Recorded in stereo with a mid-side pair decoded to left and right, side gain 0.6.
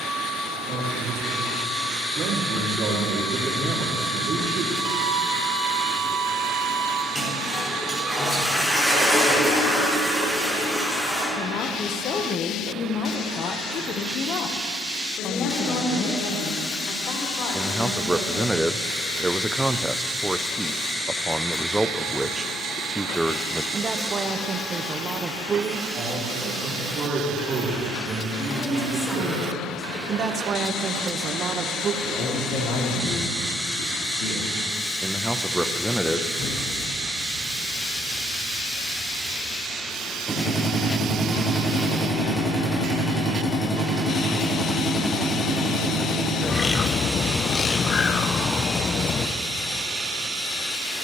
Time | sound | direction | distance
0.7 | a man speaking | 45° right | 3.5 m
2.1 | a man speaking | 50° right | 2.5 m
4.8 | a violin | 70° right | 1.4 m
7.2 | a toilet flushing | 10° left | 5.5 m
11.4 | a woman speaking | 50° left | 1.2 m
15.2 | a woman speaking | 55° left | 4 m
17.5 | a man speaking | 10° right | 0.6 m
23.7 | a woman speaking | 30° right | 0.9 m
25.9 | a man speaking | 35° right | 3.5 m
28.6 | a woman speaking | 25° left | 5.5 m
30.1 | a woman speaking | 40° right | 1.2 m
32.0 | a man speaking | 55° left | 4.5 m
35.0 | a man speaking | straight ahead | 0.8 m
36.4 | an explosion | 60° left | 1.9 m
40.3 | a drill | 5° right | 5 m
46.4 | a bird | 35° left | 0.6 m